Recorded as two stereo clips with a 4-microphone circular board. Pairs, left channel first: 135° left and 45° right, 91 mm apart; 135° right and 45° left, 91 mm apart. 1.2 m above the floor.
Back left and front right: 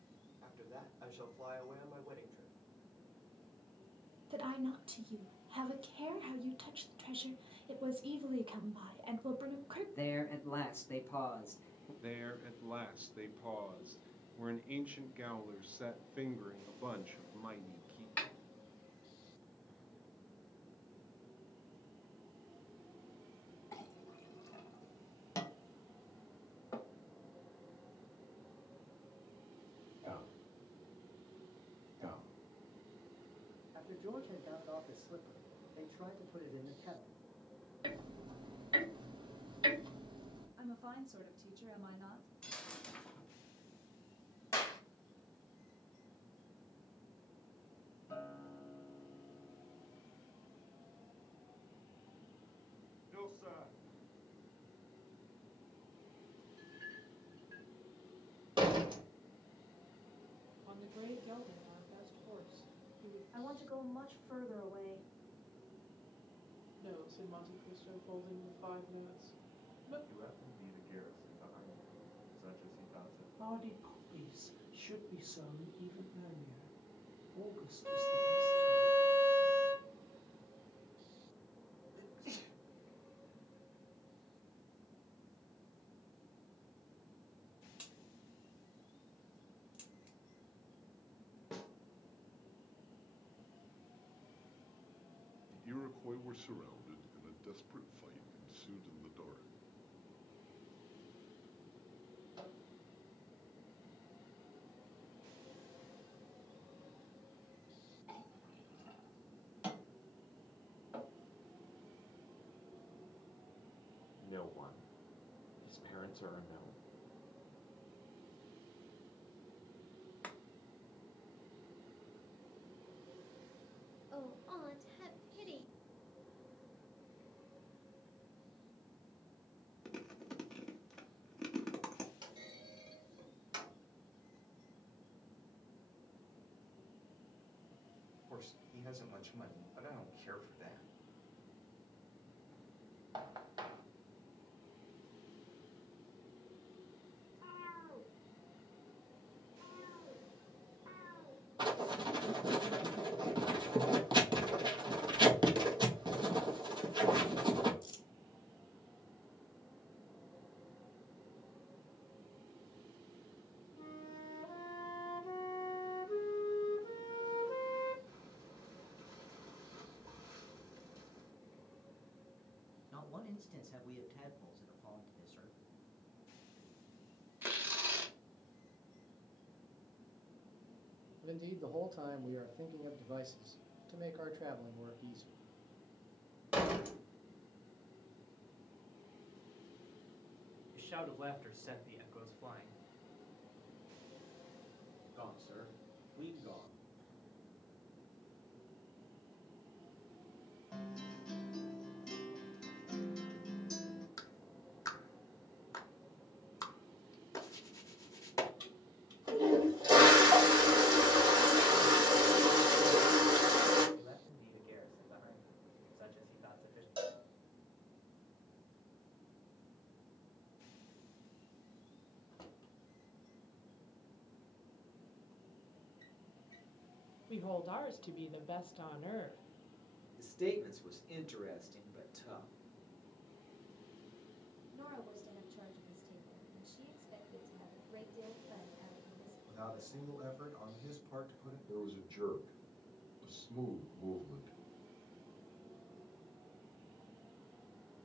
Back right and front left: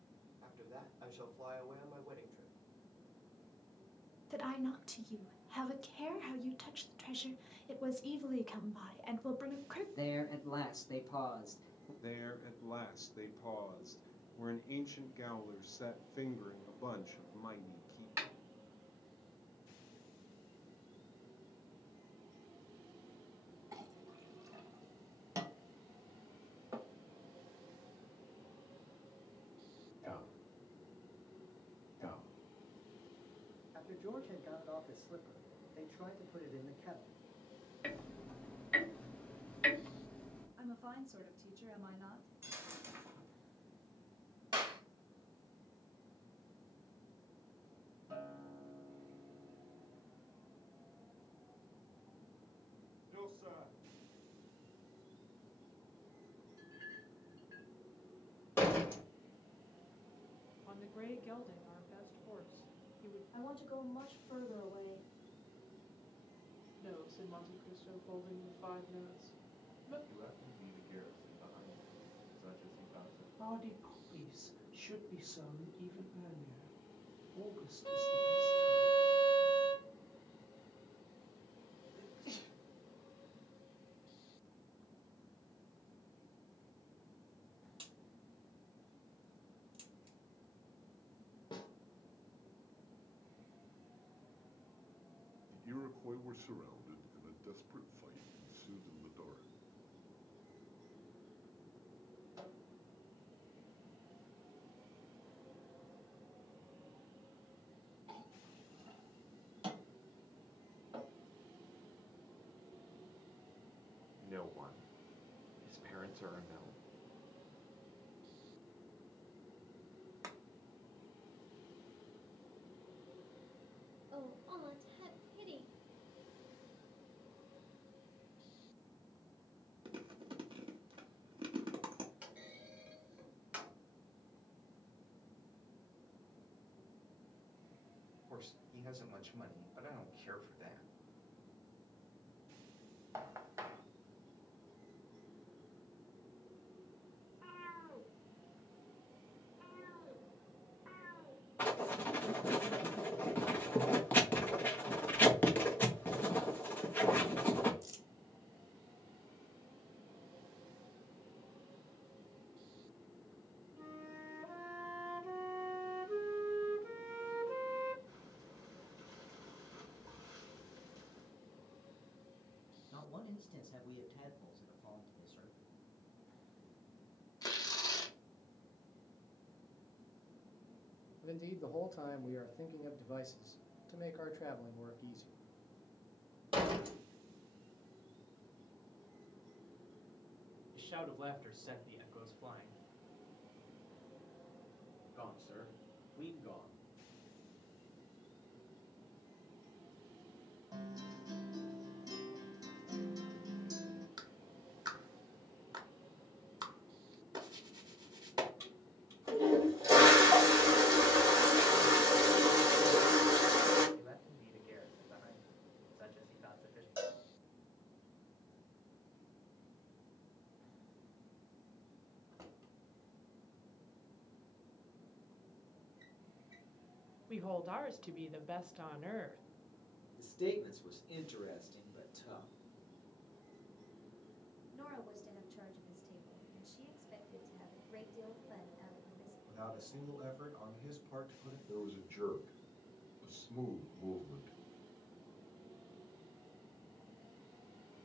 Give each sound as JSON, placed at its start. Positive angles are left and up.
{"t": 0.4, "sound": "a man speaking", "azimuth_deg": 0, "distance_m": 1.7}
{"t": 4.3, "sound": "a woman speaking", "azimuth_deg": -45, "distance_m": 0.8}
{"t": 9.9, "sound": "a man speaking", "azimuth_deg": -165, "distance_m": 0.9}
{"t": 12.0, "sound": "a man speaking", "azimuth_deg": -110, "distance_m": 0.5}
{"t": 18.2, "sound": "a snare drum", "azimuth_deg": 75, "distance_m": 1.1}
{"t": 23.7, "sound": "a clink", "azimuth_deg": 90, "distance_m": 0.6}
{"t": 30.0, "sound": "a man speaking", "azimuth_deg": -45, "distance_m": 1.5}
{"t": 32.0, "sound": "a man speaking", "azimuth_deg": -85, "distance_m": 0.6}
{"t": 33.7, "sound": "a man speaking", "azimuth_deg": -30, "distance_m": 1.1}
{"t": 37.8, "sound": "ticking", "azimuth_deg": -60, "distance_m": 0.6}
{"t": 40.6, "sound": "a woman speaking", "azimuth_deg": -5, "distance_m": 1.2}
{"t": 42.4, "sound": "a dropped coin", "azimuth_deg": 70, "distance_m": 0.6}
{"t": 44.5, "sound": "a clap", "azimuth_deg": 80, "distance_m": 1.2}
{"t": 48.1, "sound": "a guitar", "azimuth_deg": 80, "distance_m": 1.4}
{"t": 53.1, "sound": "a man speaking", "azimuth_deg": 30, "distance_m": 1.1}
{"t": 56.6, "sound": "a clink", "azimuth_deg": -5, "distance_m": 1.0}
{"t": 58.6, "sound": "a door slam", "azimuth_deg": -70, "distance_m": 1.3}
{"t": 60.7, "sound": "a woman speaking", "azimuth_deg": -65, "distance_m": 0.6}
{"t": 63.3, "sound": "a woman speaking", "azimuth_deg": -120, "distance_m": 1.1}
{"t": 66.8, "sound": "a woman speaking", "azimuth_deg": -50, "distance_m": 1.4}
{"t": 70.1, "sound": "a man speaking", "azimuth_deg": 10, "distance_m": 2.0}
{"t": 73.4, "sound": "a woman speaking", "azimuth_deg": -45, "distance_m": 1.4}
{"t": 77.8, "sound": "a violin", "azimuth_deg": -105, "distance_m": 0.5}
{"t": 82.0, "sound": "a sneeze", "azimuth_deg": -95, "distance_m": 1.0}
{"t": 87.8, "sound": "a crack", "azimuth_deg": 30, "distance_m": 1.3}
{"t": 91.5, "sound": "a snare drum", "azimuth_deg": -135, "distance_m": 0.9}
{"t": 95.5, "sound": "a man speaking", "azimuth_deg": 30, "distance_m": 0.5}
{"t": 102.4, "sound": "a microwave", "azimuth_deg": -5, "distance_m": 1.1}
{"t": 108.1, "sound": "a clink", "azimuth_deg": 25, "distance_m": 1.5}
{"t": 114.2, "sound": "a man speaking", "azimuth_deg": 120, "distance_m": 0.5}
{"t": 120.2, "sound": "chopping", "azimuth_deg": 70, "distance_m": 0.6}
{"t": 124.1, "sound": "a woman speaking", "azimuth_deg": 45, "distance_m": 0.9}
{"t": 129.8, "sound": "chewing", "azimuth_deg": 50, "distance_m": 0.9}
{"t": 132.2, "sound": "a clunk", "azimuth_deg": -25, "distance_m": 1.7}
{"t": 138.3, "sound": "a man speaking", "azimuth_deg": 5, "distance_m": 1.5}
{"t": 143.2, "sound": "knocking", "azimuth_deg": -10, "distance_m": 0.7}
{"t": 147.3, "sound": "a cat meowing", "azimuth_deg": -35, "distance_m": 1.1}
{"t": 151.6, "sound": "writing", "azimuth_deg": -65, "distance_m": 0.8}
{"t": 157.8, "sound": "crumpling", "azimuth_deg": 100, "distance_m": 0.8}
{"t": 163.8, "sound": "a flute", "azimuth_deg": 110, "distance_m": 0.7}
{"t": 168.1, "sound": "breathing", "azimuth_deg": 0, "distance_m": 1.6}
{"t": 172.9, "sound": "a man speaking", "azimuth_deg": -140, "distance_m": 1.3}
{"t": 177.4, "sound": "tearing paper", "azimuth_deg": -105, "distance_m": 0.9}
{"t": 181.2, "sound": "a man speaking", "azimuth_deg": -85, "distance_m": 0.7}
{"t": 186.5, "sound": "a door slam", "azimuth_deg": 25, "distance_m": 1.4}
{"t": 190.7, "sound": "a man speaking", "azimuth_deg": 20, "distance_m": 0.9}
{"t": 195.2, "sound": "a man speaking", "azimuth_deg": -65, "distance_m": 1.2}
{"t": 200.7, "sound": "a guitar", "azimuth_deg": 55, "distance_m": 0.8}
{"t": 204.2, "sound": "a clap", "azimuth_deg": 85, "distance_m": 0.9}
{"t": 208.6, "sound": "a toilet flushing", "azimuth_deg": -5, "distance_m": 1.6}
{"t": 214.0, "sound": "a man speaking", "azimuth_deg": -35, "distance_m": 1.6}
{"t": 217.0, "sound": "a cowbell", "azimuth_deg": -20, "distance_m": 1.7}
{"t": 222.3, "sound": "a drawer", "azimuth_deg": 95, "distance_m": 0.9}
{"t": 227.3, "sound": "a woman speaking", "azimuth_deg": 125, "distance_m": 0.6}
{"t": 230.2, "sound": "a man speaking", "azimuth_deg": -130, "distance_m": 0.8}
{"t": 234.7, "sound": "a woman speaking", "azimuth_deg": -45, "distance_m": 1.3}
{"t": 239.5, "sound": "a man speaking", "azimuth_deg": 15, "distance_m": 2.0}
{"t": 241.7, "sound": "a man speaking", "azimuth_deg": -20, "distance_m": 1.6}